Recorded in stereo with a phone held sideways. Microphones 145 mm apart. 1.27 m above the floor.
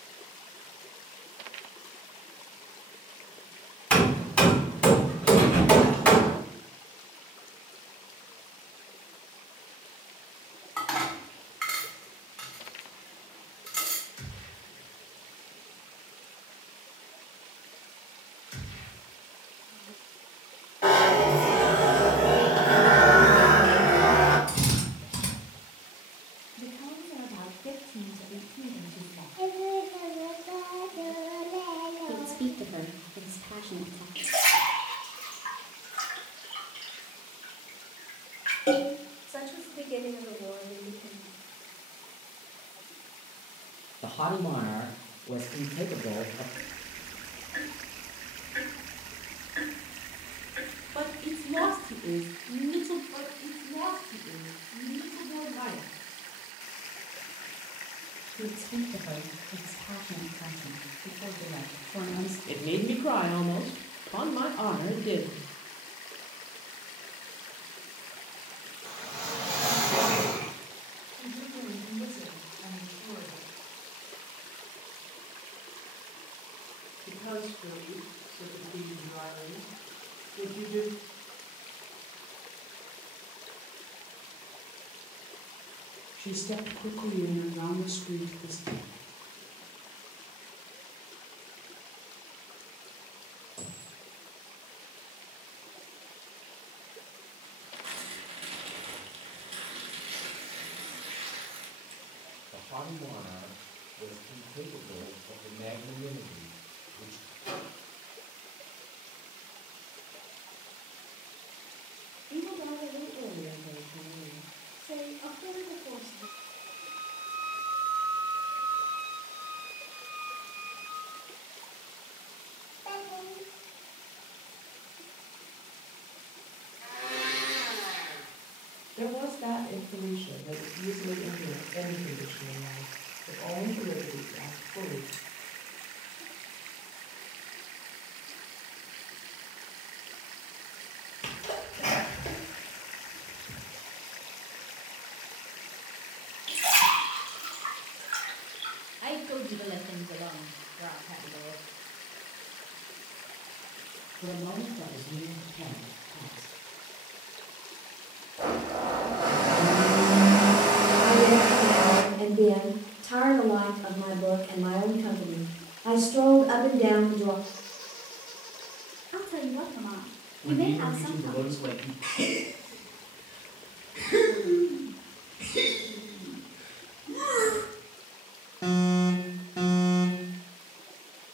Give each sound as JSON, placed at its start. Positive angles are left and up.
{"t": 3.9, "sound": "hammering", "side_deg": 10, "distance_m": 1.3}
{"t": 5.4, "sound": "a thud", "side_deg": 65, "distance_m": 1.9}
{"t": 10.8, "sound": "dishes clattering", "side_deg": 5, "distance_m": 0.6}
{"t": 14.2, "sound": "a gunshot", "side_deg": 40, "distance_m": 1.0}
{"t": 20.8, "sound": "a zipper", "side_deg": 75, "distance_m": 1.5}
{"t": 24.5, "sound": "a drill", "side_deg": 70, "distance_m": 1.4}
{"t": 26.6, "sound": "a woman speaking", "side_deg": 55, "distance_m": 0.7}
{"t": 29.4, "sound": "singing", "side_deg": -30, "distance_m": 0.5}
{"t": 32.1, "sound": "a woman speaking", "side_deg": -50, "distance_m": 0.5}
{"t": 34.1, "sound": "a splash", "side_deg": 65, "distance_m": 1.4}
{"t": 39.3, "sound": "a woman speaking", "side_deg": 0, "distance_m": 0.9}
{"t": 44.0, "sound": "a man speaking", "side_deg": 50, "distance_m": 0.5}
{"t": 46.5, "sound": "ticking", "side_deg": -20, "distance_m": 0.6}
{"t": 51.0, "sound": "a woman speaking", "side_deg": -45, "distance_m": 0.6}
{"t": 53.1, "sound": "a woman speaking", "side_deg": 60, "distance_m": 1.8}
{"t": 58.4, "sound": "a woman speaking", "side_deg": 20, "distance_m": 0.9}
{"t": 62.5, "sound": "a woman speaking", "side_deg": 40, "distance_m": 0.6}
{"t": 68.8, "sound": "a whoosh", "side_deg": 45, "distance_m": 1.2}
{"t": 71.2, "sound": "a woman speaking", "side_deg": 5, "distance_m": 0.9}
{"t": 77.1, "sound": "a woman speaking", "side_deg": 70, "distance_m": 1.8}
{"t": 86.2, "sound": "a woman speaking", "side_deg": 45, "distance_m": 0.9}
{"t": 88.7, "sound": "a drawer", "side_deg": -25, "distance_m": 0.6}
{"t": 93.6, "sound": "a dropped coin", "side_deg": 35, "distance_m": 1.1}
{"t": 97.4, "sound": "tearing paper", "side_deg": -40, "distance_m": 0.5}
{"t": 102.5, "sound": "a man speaking", "side_deg": -55, "distance_m": 0.9}
{"t": 107.4, "sound": "a microwave", "side_deg": 65, "distance_m": 1.8}
{"t": 112.3, "sound": "a woman speaking", "side_deg": -60, "distance_m": 0.8}
{"t": 116.2, "sound": "a flute", "side_deg": -10, "distance_m": 0.7}
{"t": 122.8, "sound": "a child speaking", "side_deg": 25, "distance_m": 1.0}
{"t": 126.8, "sound": "a blender", "side_deg": 75, "distance_m": 1.8}
{"t": 129.0, "sound": "a woman speaking", "side_deg": 75, "distance_m": 1.3}
{"t": 135.1, "sound": "chewing", "side_deg": -50, "distance_m": 0.8}
{"t": 141.2, "sound": "a sneeze", "side_deg": 50, "distance_m": 1.0}
{"t": 146.5, "sound": "a splash", "side_deg": -40, "distance_m": 1.4}
{"t": 149.0, "sound": "a woman speaking", "side_deg": -60, "distance_m": 0.5}
{"t": 154.2, "sound": "a man speaking", "side_deg": 50, "distance_m": 1.1}
{"t": 158.4, "sound": "a blender", "side_deg": -30, "distance_m": 0.7}
{"t": 161.0, "sound": "a woman speaking", "side_deg": -25, "distance_m": 0.7}
{"t": 167.4, "sound": "a squeak", "side_deg": 35, "distance_m": 1.4}
{"t": 169.1, "sound": "a woman speaking", "side_deg": -75, "distance_m": 0.8}
{"t": 170.4, "sound": "a man speaking", "side_deg": 65, "distance_m": 1.3}
{"t": 172.0, "sound": "a gasp", "side_deg": 70, "distance_m": 1.2}
{"t": 178.6, "sound": "an alarm", "side_deg": 25, "distance_m": 0.9}